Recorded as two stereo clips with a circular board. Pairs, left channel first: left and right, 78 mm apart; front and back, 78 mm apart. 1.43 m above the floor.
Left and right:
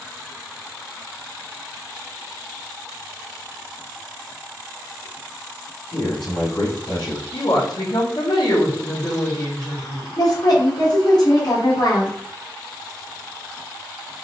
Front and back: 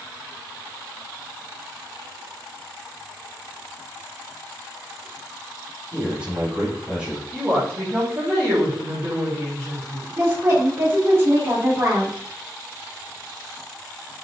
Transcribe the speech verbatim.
Here, to my great pleasure. You ought to become familiar with the nobility in Germany. Miss Quinton, this is Lieutenant Governor Blount.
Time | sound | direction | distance
5.9 | a man speaking | 105° left | 5 m
7.3 | a woman speaking | 120° left | 4 m
10.2 | a woman speaking | 120° left | 3.5 m